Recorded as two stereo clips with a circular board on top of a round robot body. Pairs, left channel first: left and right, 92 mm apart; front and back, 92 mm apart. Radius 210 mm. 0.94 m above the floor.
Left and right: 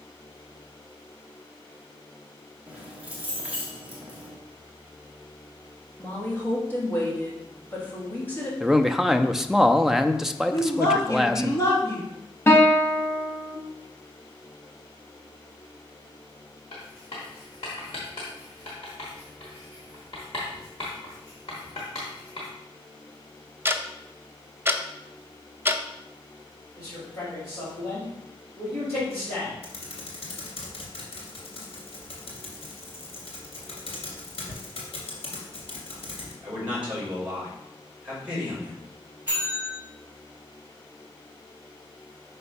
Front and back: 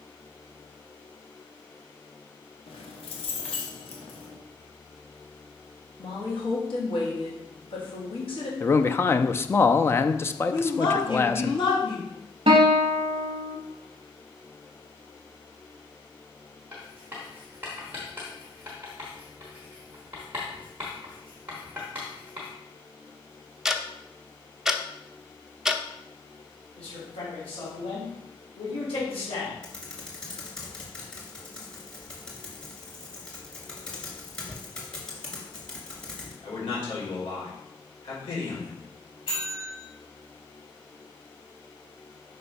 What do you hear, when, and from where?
2.7 s keys jangling: 15° right, 1.0 m
6.0 s a woman speaking: 20° left, 2 m
8.6 s a man speaking: 10° right, 0.7 m
10.5 s a woman speaking: 30° left, 2.5 m
12.5 s a guitar: 160° left, 0.6 m
16.7 s writing: 110° left, 0.6 m
23.6 s ticking: 100° right, 0.9 m
26.8 s a man speaking: straight ahead, 3.5 m
29.6 s typing on a keyboard: 80° left, 2.5 m
36.4 s a man speaking: 10° right, 3.5 m
39.3 s a bell: 20° right, 3 m